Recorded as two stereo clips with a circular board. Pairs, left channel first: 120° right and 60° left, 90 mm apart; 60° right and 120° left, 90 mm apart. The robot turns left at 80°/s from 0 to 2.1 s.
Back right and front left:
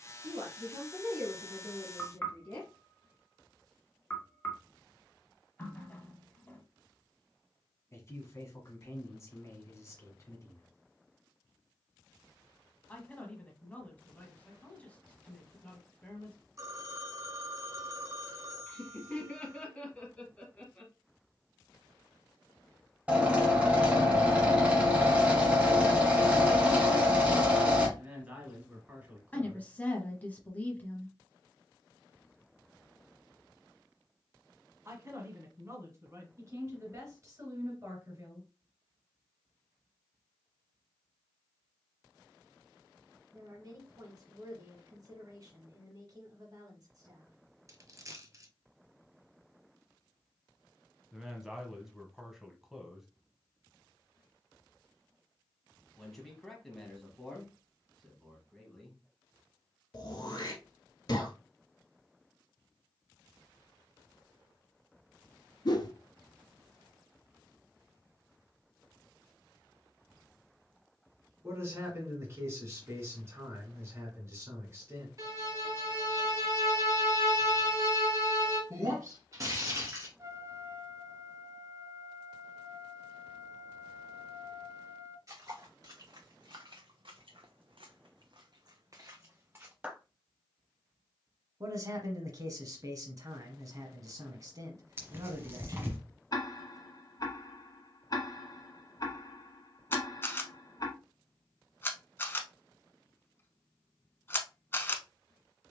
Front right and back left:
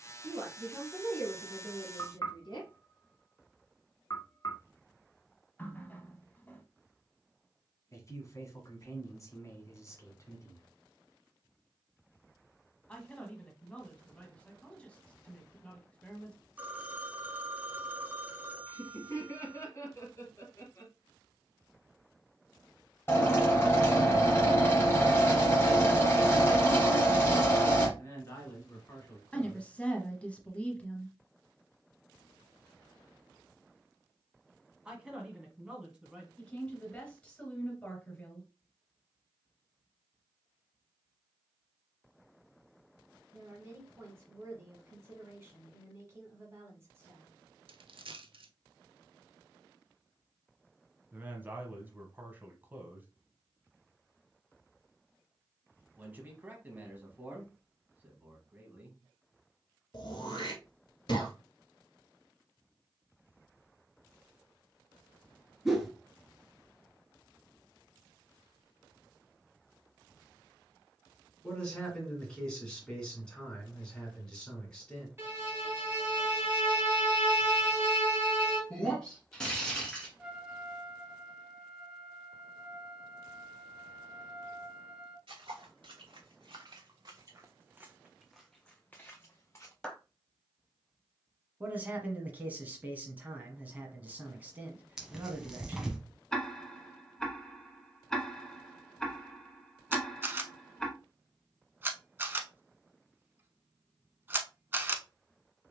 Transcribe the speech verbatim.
What, we come familiar with an ability engine we did? The few faithful companions he made his escape to Medina. I cannot even acknowledge the right of psychologists to make hypnotic experiments. And Island were partially closed. I never said I disbelieved him. I cannot even acknowledge the right. He came to the best saloon of Barkerville. There are many points worthy of consideration in the making of a balanced staff. The man's eyelids were partially closed. One should be correct in matters of form, said Bork gravely. What has happened in the case of space and time has happened to some extent. Whoops! What has happened in the case of space and time has happened to some extent in other directions.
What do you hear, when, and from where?
0.2 s a woman speaking: 80° left, 1.5 m; by 2.7 s 70° right, 1.5 m
2.0 s knocking: 50° right, 1.8 m; by 4.6 s 55° right, 1.8 m
5.6 s a running tap: 85° right, 0.7 m
7.9 s a man speaking: 85° right, 1.3 m
12.9 s a man speaking: 95° right, 1.1 m
16.6 s a phone ringing: 65° left, 0.7 m
18.7 s laughter: 55° right, 1.3 m
23.1 s a drill: 10° right, 1.5 m
28.0 s a man speaking: 10° right, 2 m
29.3 s a woman speaking: 100° right, 1.0 m
34.9 s a man speaking: 50° left, 1.3 m
36.4 s a woman speaking: 10° left, 2.5 m
43.3 s a woman speaking: 75° left, 1.8 m
47.7 s a dropped coin: 110° left, 0.6 m
51.1 s a man speaking: 140° left, 1.0 m
56.0 s a man speaking: 155° left, 1.3 m
59.9 s throat clearing: 80° right, 1.5 m
65.7 s a whoosh: 150° right, 0.8 m
71.4 s a man speaking: 15° left, 2 m
75.2 s a violin: 70° left, 2 m
78.7 s breaking glass: 20° left, 1.4 m
80.2 s a trumpet: 45° left, 0.7 m
85.3 s footsteps: 110° left, 1.6 m; by 89.7 s 5° right, 1.2 m
89.8 s a clap: 10° left, 1.1 m
91.6 s a man speaking: 60° left, 1.3 m
95.0 s tearing paper: 40° left, 1.0 m
96.3 s ticking: 140° right, 0.8 m
99.9 s a camera shutter: straight behind, 0.6 m